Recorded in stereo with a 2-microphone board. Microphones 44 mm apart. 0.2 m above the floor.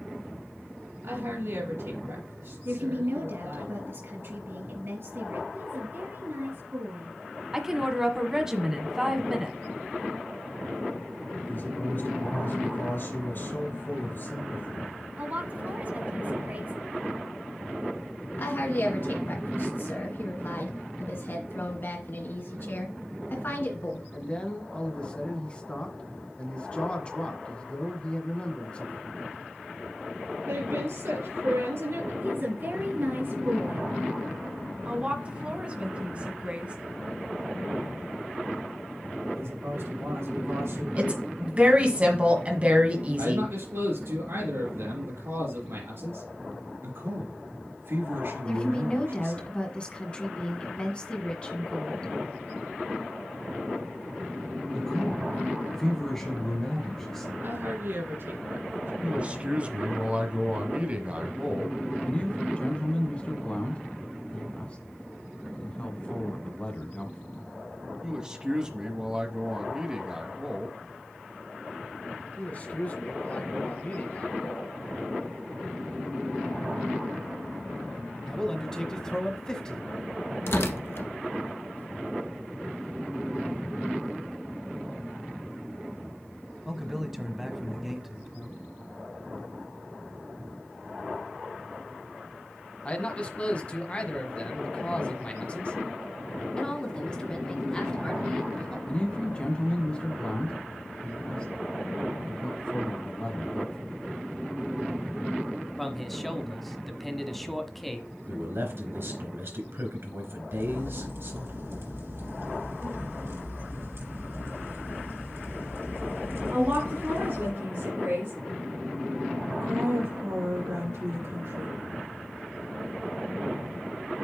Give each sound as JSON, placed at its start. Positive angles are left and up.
{"t": 1.0, "sound": "a woman speaking", "side_deg": -65, "distance_m": 3.5}
{"t": 2.6, "sound": "a woman speaking", "side_deg": -60, "distance_m": 4.5}
{"t": 5.5, "sound": "a woman speaking", "side_deg": -55, "distance_m": 2.5}
{"t": 7.5, "sound": "a woman speaking", "side_deg": -10, "distance_m": 1.4}
{"t": 11.5, "sound": "a man speaking", "side_deg": 50, "distance_m": 3.0}
{"t": 15.2, "sound": "a woman speaking", "side_deg": -35, "distance_m": 1.3}
{"t": 18.4, "sound": "a woman speaking", "side_deg": 55, "distance_m": 2.0}
{"t": 24.1, "sound": "a man speaking", "side_deg": 25, "distance_m": 1.7}
{"t": 30.5, "sound": "a woman speaking", "side_deg": -70, "distance_m": 3.5}
{"t": 32.2, "sound": "a woman speaking", "side_deg": -55, "distance_m": 3.0}
{"t": 34.9, "sound": "a woman speaking", "side_deg": -25, "distance_m": 1.9}
{"t": 39.4, "sound": "a man speaking", "side_deg": -75, "distance_m": 4.5}
{"t": 41.0, "sound": "a woman speaking", "side_deg": -30, "distance_m": 1.7}
{"t": 43.2, "sound": "a man speaking", "side_deg": -60, "distance_m": 3.5}
{"t": 46.8, "sound": "a man speaking", "side_deg": -60, "distance_m": 3.5}
{"t": 48.5, "sound": "a woman speaking", "side_deg": 25, "distance_m": 1.7}
{"t": 54.7, "sound": "a man speaking", "side_deg": 10, "distance_m": 1.5}
{"t": 57.4, "sound": "a woman speaking", "side_deg": -55, "distance_m": 2.0}
{"t": 59.0, "sound": "a man speaking", "side_deg": -30, "distance_m": 1.6}
{"t": 62.0, "sound": "a man speaking", "side_deg": 25, "distance_m": 1.7}
{"t": 68.0, "sound": "a man speaking", "side_deg": -15, "distance_m": 1.0}
{"t": 72.4, "sound": "a man speaking", "side_deg": 35, "distance_m": 2.0}
{"t": 78.3, "sound": "a man speaking", "side_deg": 15, "distance_m": 1.4}
{"t": 80.5, "sound": "tearing paper", "side_deg": 65, "distance_m": 1.2}
{"t": 86.7, "sound": "a man speaking", "side_deg": -5, "distance_m": 1.1}
{"t": 92.8, "sound": "a man speaking", "side_deg": 30, "distance_m": 1.3}
{"t": 96.6, "sound": "a woman speaking", "side_deg": 20, "distance_m": 1.9}
{"t": 98.9, "sound": "a man speaking", "side_deg": 25, "distance_m": 1.6}
{"t": 105.8, "sound": "a man speaking", "side_deg": 5, "distance_m": 1.1}
{"t": 108.3, "sound": "a man speaking", "side_deg": -60, "distance_m": 3.0}
{"t": 110.5, "sound": "a crack", "side_deg": -60, "distance_m": 4.5}
{"t": 116.5, "sound": "a woman speaking", "side_deg": -50, "distance_m": 2.5}
{"t": 119.5, "sound": "a woman speaking", "side_deg": -70, "distance_m": 4.0}